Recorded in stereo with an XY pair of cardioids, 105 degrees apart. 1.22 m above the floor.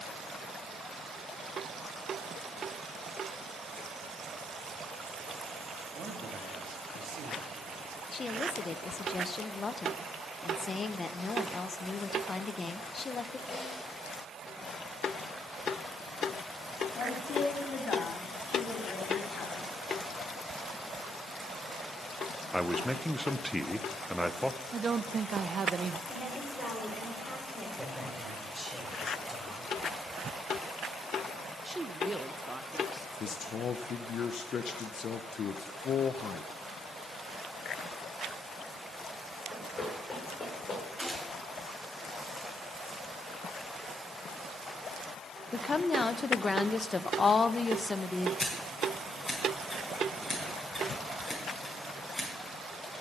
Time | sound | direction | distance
5.9 | a man speaking | 45° right | 2 m
8.1 | a woman speaking | 35° left | 0.7 m
13.5 | a snare drum | 40° left | 6.5 m
16.9 | a woman speaking | 55° left | 3 m
22.5 | a man speaking | 10° left | 0.7 m
24.7 | a woman speaking | 45° right | 0.6 m
26.1 | a woman speaking | 10° left | 5.5 m
27.8 | a man speaking | 5° right | 5.5 m
31.6 | a woman speaking | 25° right | 0.6 m
33.2 | a man speaking | 55° left | 0.6 m
39.5 | running footsteps | 35° left | 7.5 m
41.0 | a gunshot | 10° right | 3 m
45.5 | a woman speaking | 35° left | 0.6 m
48.4 | scissors | 10° left | 4.5 m